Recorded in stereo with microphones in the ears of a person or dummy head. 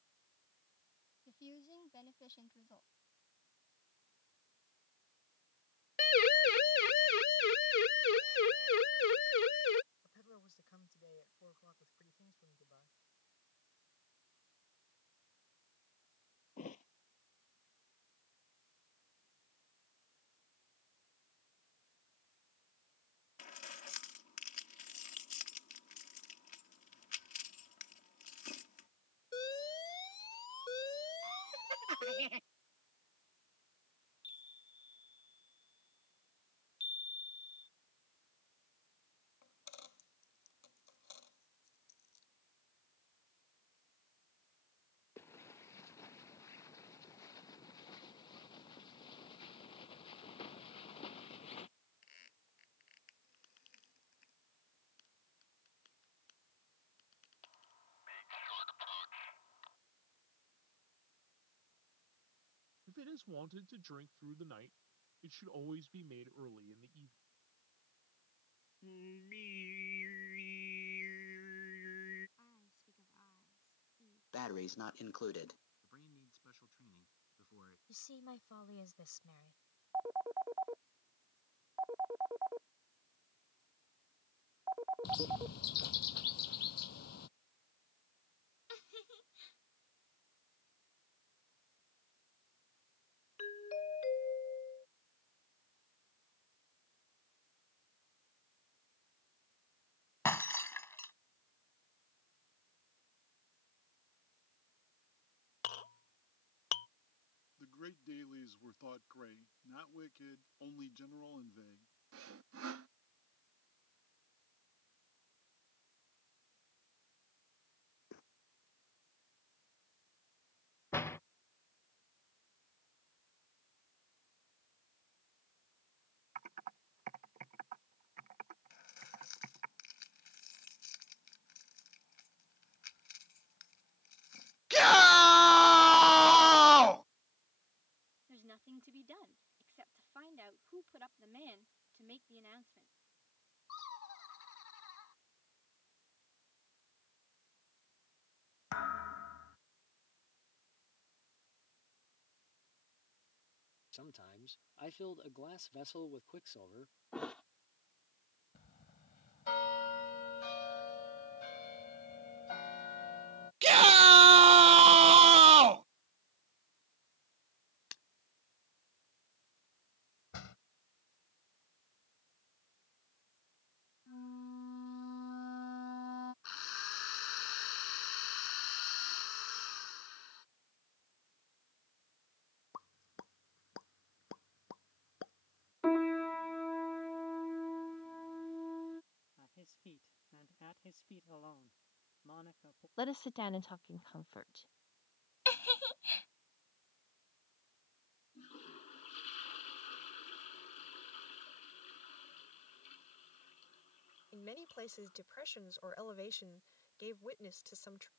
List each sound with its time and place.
1.3 s a woman speaking: 25° left (ahead or behind)
6.0 s a siren: 45° left (ahead or behind); by 9.8 s 70° left (ahead or behind)
10.0 s a man speaking: 65° left (ahead or behind)
16.6 s a thud: 40° left (ahead or behind)
23.4 s keys jangling: 40° left (ahead or behind)
29.3 s an alarm: 25° left (ahead or behind)
31.2 s laughter: 30° right (ahead or behind)
34.2 s a chime: 25° left (ahead or behind)
39.4 s a dropped coin: 60° left (ahead or behind)
45.2 s footsteps: 15° left (ahead or behind); by 51.7 s 35° left (ahead or behind)
52.0 s a squeak: 50° left (ahead or behind)
53.3 s tapping: 50° left (ahead or behind)
57.4 s a man speaking: 40° left (ahead or behind)
62.9 s a man speaking: 75° right (ahead or behind)
68.8 s singing: 50° left (ahead or behind)
72.4 s a woman speaking: 20° left (ahead or behind)
74.3 s breathing: 80° left
75.8 s a man speaking: 80° left
77.9 s a woman speaking: 80° left
79.9 s a phone ringing: 15° right (ahead or behind)
85.0 s a bird: 50° left (ahead or behind)
88.7 s a giggle: 70° left (ahead or behind)
93.4 s a doorbell: 35° left (ahead or behind)
100.2 s breaking glass: 10° left (ahead or behind)
105.6 s a clink: 50° left (ahead or behind)
107.6 s a man speaking: 90° left
112.1 s sawing: 65° right (ahead or behind)
118.1 s footsteps: 55° left (ahead or behind)
120.9 s a door slam: 10° left (ahead or behind)
126.3 s typing on a keyboard: 45° right (ahead or behind)
128.7 s keys jangling: 50° left (ahead or behind)
134.7 s a scream: centre (ahead or behind)
138.3 s a woman speaking: 10° right (ahead or behind)
143.7 s laughter: 70° left (ahead or behind)
148.7 s a thud: 75° left (ahead or behind)
153.9 s a man speaking: 40° left (ahead or behind)
157.1 s a thud: 5° left (ahead or behind)
158.6 s a bell: 45° left (ahead or behind)
163.6 s a scream: 30° right (ahead or behind)
167.9 s breaking glass: 85° left
170.3 s a door slam: 70° left (ahead or behind)
174.1 s a flute: 80° left
176.4 s a drill: 75° left (ahead or behind)
182.7 s a pop: 75° left (ahead or behind)
185.8 s a piano: centre (ahead or behind)
189.4 s a man speaking: 35° left (ahead or behind)
193.0 s a woman speaking: 25° left (ahead or behind)
195.4 s a giggle: 15° left (ahead or behind)
198.3 s a toilet flushing: 40° left (ahead or behind)
204.3 s a woman speaking: 20° left (ahead or behind)